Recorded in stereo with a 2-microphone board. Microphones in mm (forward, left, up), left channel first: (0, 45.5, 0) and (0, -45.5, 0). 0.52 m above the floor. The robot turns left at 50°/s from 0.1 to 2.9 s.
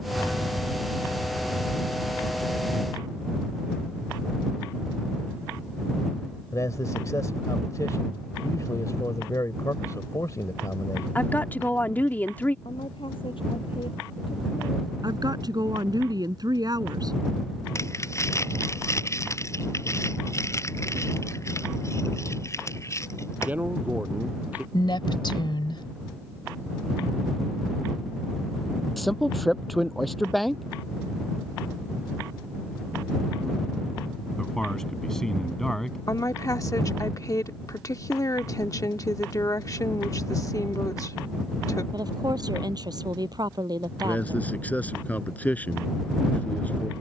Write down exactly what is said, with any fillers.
But as the success of competition usually is for the very purpose of forcing the combination. I've got to go on duty in three... On my passage, I paid... I've got to go on duty in three hours. General Gordon. Neptune. Simple trip to an oyster bank? The flowers could be seen in the dark. On my passage, I paid particular attention to the direction which the steamboats took. But of course your interests will be properly looked after. As the success of competition usually is for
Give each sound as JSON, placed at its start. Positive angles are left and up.
{"t": 6.5, "sound": "a man speaking", "side_deg": 40}
{"t": 11.2, "sound": "a woman speaking", "side_deg": 20}
{"t": 12.7, "sound": "a woman speaking", "side_deg": 75}
{"t": 15.0, "sound": "a woman speaking", "side_deg": -45}
{"t": 17.8, "sound": "crumpling", "side_deg": 35}
{"t": 23.4, "sound": "a man speaking", "side_deg": -15}
{"t": 24.7, "sound": "a woman speaking", "side_deg": 60}
{"t": 29.0, "sound": "a man speaking", "side_deg": 0}
{"t": 34.4, "sound": "a man speaking", "side_deg": 5}
{"t": 36.1, "sound": "a woman speaking", "side_deg": 40}
{"t": 41.9, "sound": "a woman speaking", "side_deg": -45}
{"t": 44.0, "sound": "a man speaking", "side_deg": 20}